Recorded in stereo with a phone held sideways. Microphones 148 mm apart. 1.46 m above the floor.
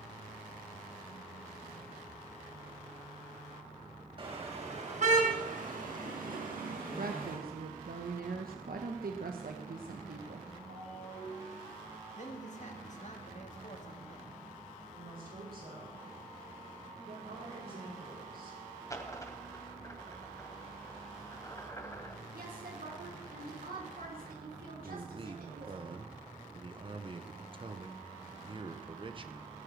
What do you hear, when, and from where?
4.2 s a car horn: 35° right (ahead or behind), 3 m; by 7.3 s 80° right, 5.5 m
7.0 s a woman speaking: 80° right, 1.2 m
10.7 s a ringtone: 70° right (ahead or behind), 4 m
12.2 s a man speaking: 55° left (ahead or behind), 2.5 m
14.9 s a woman speaking: 80° right, 5 m
18.9 s a dropped coin: 20° left (ahead or behind), 1.5 m
22.3 s a woman speaking: 90° right, 4.5 m
24.8 s a man speaking: 35° right (ahead or behind), 1.1 m